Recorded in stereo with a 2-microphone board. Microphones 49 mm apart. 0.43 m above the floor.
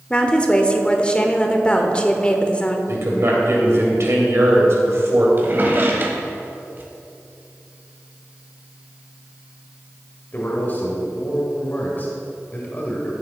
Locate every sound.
0.1 s a woman speaking: 20° left (ahead or behind), 1.1 m
2.9 s a man speaking: 55° right (ahead or behind), 2.5 m
5.4 s a drawer: 40° right (ahead or behind), 1.6 m
10.3 s a man speaking: 35° left (ahead or behind), 2.0 m